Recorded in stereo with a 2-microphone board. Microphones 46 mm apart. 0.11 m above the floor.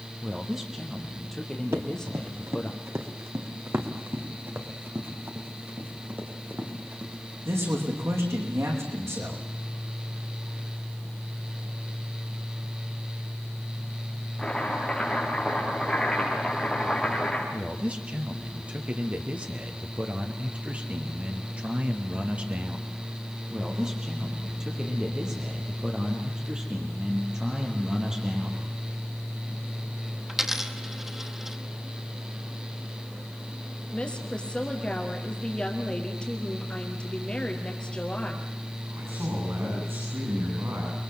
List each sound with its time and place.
0.2 s a man speaking: 15° right (ahead or behind), 3 m; by 2.7 s 20° left (ahead or behind), 3.5 m
1.7 s running footsteps: 85° right, 2.5 m; by 7.3 s 35° right (ahead or behind), 4.5 m
7.5 s a man speaking: 80° right, 6 m
14.4 s chopping: 5° left (ahead or behind), 8.5 m
17.5 s a man speaking: 30° right (ahead or behind), 2 m
23.5 s a man speaking: 15° right (ahead or behind), 4 m
30.3 s a dropped coin: 5° right (ahead or behind), 1.1 m
33.9 s a woman speaking: 20° left (ahead or behind), 3 m
38.9 s a man speaking: 70° right (ahead or behind), 9 m